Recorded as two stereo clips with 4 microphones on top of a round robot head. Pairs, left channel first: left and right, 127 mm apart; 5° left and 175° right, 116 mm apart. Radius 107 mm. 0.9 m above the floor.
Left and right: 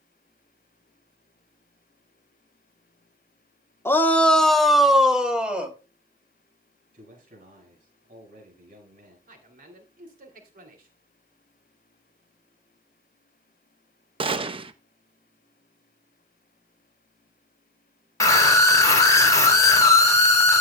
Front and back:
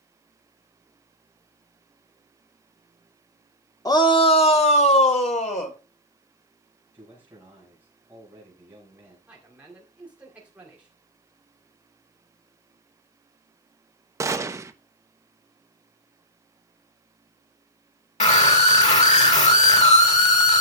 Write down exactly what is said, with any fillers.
Oh! To Western eyes, already the young man... I demand an instant explanation.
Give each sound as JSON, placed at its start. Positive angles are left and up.
{"t": 3.9, "sound": "a shout", "azimuth_deg": 35, "distance_m": 1.1}
{"t": 6.9, "sound": "a man speaking", "azimuth_deg": -100, "distance_m": 5.5}
{"t": 9.3, "sound": "a man speaking", "azimuth_deg": -95, "distance_m": 3.0}
{"t": 14.2, "sound": "a gunshot", "azimuth_deg": -120, "distance_m": 0.8}
{"t": 18.2, "sound": "a scream", "azimuth_deg": 25, "distance_m": 4.5}